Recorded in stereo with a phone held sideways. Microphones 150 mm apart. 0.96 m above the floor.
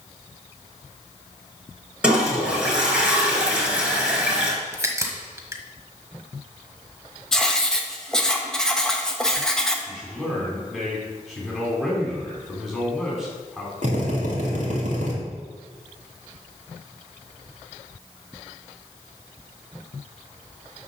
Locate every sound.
2.0 s a toilet flushing: 10° right (ahead or behind), 4 m
4.7 s a crack: 20° right (ahead or behind), 1.3 m
7.3 s writing: 5° left (ahead or behind), 1.0 m
9.9 s a man speaking: centre (ahead or behind), 3.5 m
13.8 s a drill: 60° right (ahead or behind), 2.5 m